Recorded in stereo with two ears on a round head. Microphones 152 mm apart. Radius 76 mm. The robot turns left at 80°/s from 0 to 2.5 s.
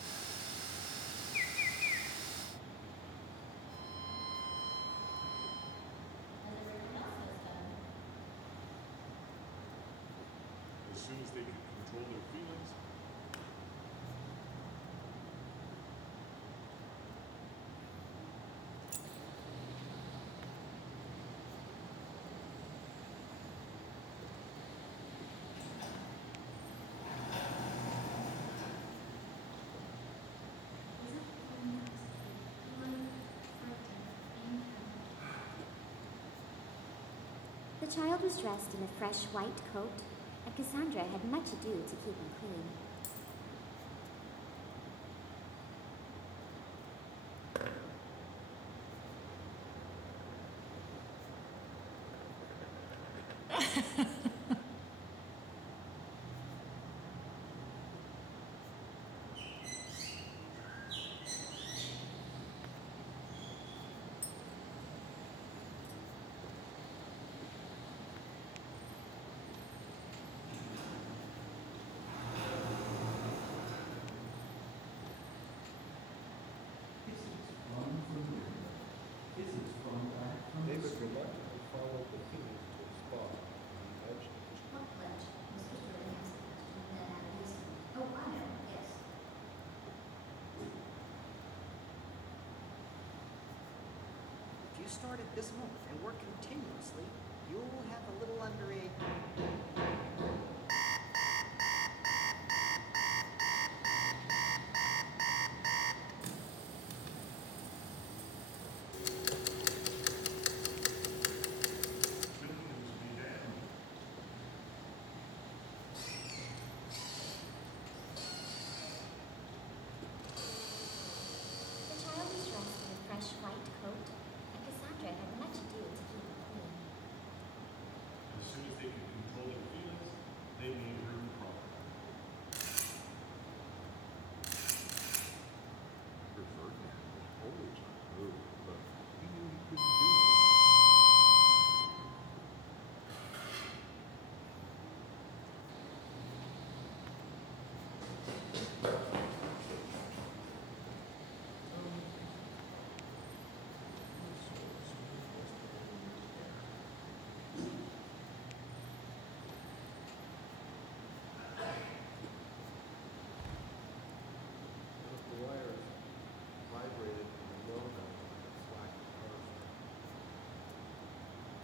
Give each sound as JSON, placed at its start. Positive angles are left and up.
{"t": 1.3, "sound": "a bird", "azimuth_deg": 100, "distance_m": 0.8}
{"t": 3.7, "sound": "a violin", "side_deg": -20, "distance_m": 5.5}
{"t": 6.4, "sound": "a woman speaking", "side_deg": 35, "distance_m": 3.5}
{"t": 10.8, "sound": "a man speaking", "side_deg": -15, "distance_m": 0.9}
{"t": 13.3, "sound": "crushing", "side_deg": 85, "distance_m": 1.2}
{"t": 18.9, "sound": "keys jangling", "side_deg": -50, "distance_m": 1.0}
{"t": 25.5, "sound": "a sliding door", "side_deg": 40, "distance_m": 0.7}
{"t": 31.0, "sound": "a woman speaking", "side_deg": 80, "distance_m": 4.0}
{"t": 35.1, "sound": "a gasp", "side_deg": -80, "distance_m": 5.5}
{"t": 37.8, "sound": "a woman speaking", "side_deg": 15, "distance_m": 0.8}
{"t": 43.0, "sound": "a dropped coin", "side_deg": 75, "distance_m": 2.5}
{"t": 47.5, "sound": "a dropped coin", "side_deg": -45, "distance_m": 0.7}
{"t": 53.5, "sound": "a giggle", "side_deg": 0, "distance_m": 0.6}
{"t": 59.4, "sound": "a bird", "side_deg": -75, "distance_m": 6.0}
{"t": 64.2, "sound": "tapping", "side_deg": 10, "distance_m": 0.6}
{"t": 70.4, "sound": "a sliding door", "side_deg": -40, "distance_m": 1.9}
{"t": 77.1, "sound": "a man speaking", "side_deg": -55, "distance_m": 4.0}
{"t": 80.7, "sound": "a man speaking", "side_deg": -45, "distance_m": 1.4}
{"t": 84.7, "sound": "a woman speaking", "side_deg": -20, "distance_m": 6.5}
{"t": 90.6, "sound": "a whoosh", "side_deg": -30, "distance_m": 5.0}
{"t": 94.7, "sound": "a man speaking", "side_deg": 5, "distance_m": 1.1}
{"t": 99.0, "sound": "hammering", "side_deg": -80, "distance_m": 6.5}
{"t": 100.7, "sound": "an alarm clock", "side_deg": -65, "distance_m": 0.6}
{"t": 106.2, "sound": "a running tap", "side_deg": -60, "distance_m": 1.7}
{"t": 108.9, "sound": "ticking", "side_deg": 75, "distance_m": 0.7}
{"t": 112.4, "sound": "a man speaking", "side_deg": 70, "distance_m": 3.5}
{"t": 115.6, "sound": "a squeak", "side_deg": 25, "distance_m": 3.0}
{"t": 121.9, "sound": "a woman speaking", "side_deg": 5, "distance_m": 1.8}
{"t": 128.3, "sound": "a man speaking", "side_deg": 10, "distance_m": 3.0}
{"t": 132.5, "sound": "a camera shutter", "side_deg": -70, "distance_m": 3.0}
{"t": 136.4, "sound": "a man speaking", "side_deg": -5, "distance_m": 0.9}
{"t": 139.8, "sound": "a violin", "side_deg": 45, "distance_m": 0.6}
{"t": 143.1, "sound": "dishes clattering", "side_deg": -70, "distance_m": 4.5}
{"t": 148.0, "sound": "running footsteps", "side_deg": -20, "distance_m": 5.0}
{"t": 151.7, "sound": "a man speaking", "side_deg": 70, "distance_m": 1.8}
{"t": 157.5, "sound": "a whoosh", "side_deg": -25, "distance_m": 4.5}
{"t": 161.3, "sound": "a sneeze", "side_deg": 80, "distance_m": 5.5}
{"t": 163.3, "sound": "a door slam", "side_deg": -45, "distance_m": 2.5}
{"t": 165.0, "sound": "a man speaking", "side_deg": 20, "distance_m": 1.4}